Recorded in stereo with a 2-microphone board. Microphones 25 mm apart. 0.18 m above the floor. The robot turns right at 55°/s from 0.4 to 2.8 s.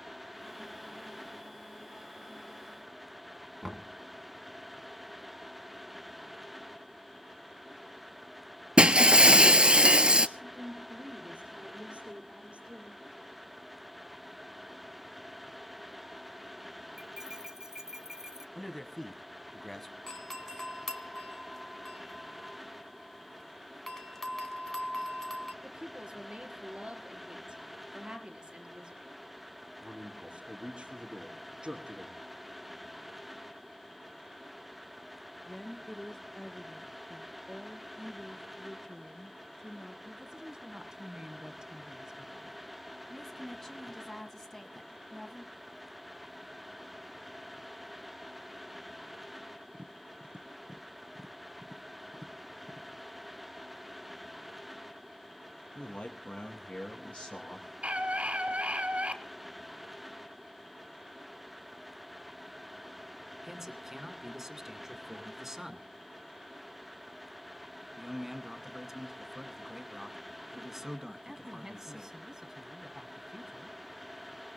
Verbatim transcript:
Under their feet, the grass. The pupils were made for love and hate, for happiness and misery. One impulse, they reached for the door, jerked it open. Then it is evident that all evils return to not. The visitors were not to remain above ten minutes with them. In this connection, I desire to state that Reverend The light brown hair was soft. Hence it cannot be the substantial form of the sun. The young man brought the herdsman to the foot of the great rock. It was so dark he could hardly see.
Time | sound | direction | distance
3.6 | knocking | 5° left (ahead or behind) | 1.7 m
8.8 | breaking glass | 45° right (ahead or behind) | 0.7 m
10.4 | a woman speaking | 60° right (ahead or behind) | 5 m
17.0 | cutlery clinking | 20° right (ahead or behind) | 1.5 m
18.6 | a man speaking | 10° left (ahead or behind) | 1.2 m
20.1 | a doorbell | 15° left (ahead or behind) | 2.5 m
25.6 | a woman speaking | 35° right (ahead or behind) | 3.5 m
29.8 | a man speaking | 35° right (ahead or behind) | 3 m
35.5 | a woman speaking | 25° left (ahead or behind) | 2 m
40.0 | a woman speaking | 30° right (ahead or behind) | 1.2 m
43.1 | a woman speaking | 15° left (ahead or behind) | 1.1 m
49.7 | tapping | 40° right (ahead or behind) | 1.3 m
55.8 | a man speaking | 65° left (ahead or behind) | 3.5 m
57.8 | a scream | 60° right (ahead or behind) | 3.5 m
63.4 | a man speaking | 20° right (ahead or behind) | 2 m
68.0 | a man speaking | 15° right (ahead or behind) | 1.7 m
71.2 | a man speaking | 20° right (ahead or behind) | 1.3 m